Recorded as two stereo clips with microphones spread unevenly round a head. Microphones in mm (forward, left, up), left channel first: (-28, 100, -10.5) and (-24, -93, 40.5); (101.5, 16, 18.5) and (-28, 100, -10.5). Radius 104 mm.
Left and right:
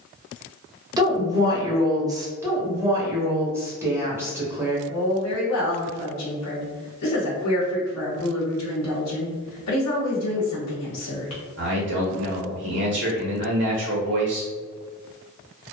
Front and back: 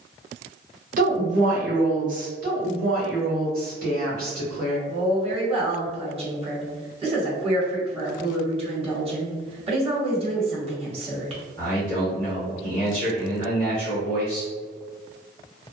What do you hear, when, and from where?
1.0 s a woman speaking: 165° right, 0.8 m
2.4 s a woman speaking: 170° right, 1.2 m
4.9 s a woman speaking: 90° left, 1.1 m
11.6 s a man speaking: 125° right, 0.8 m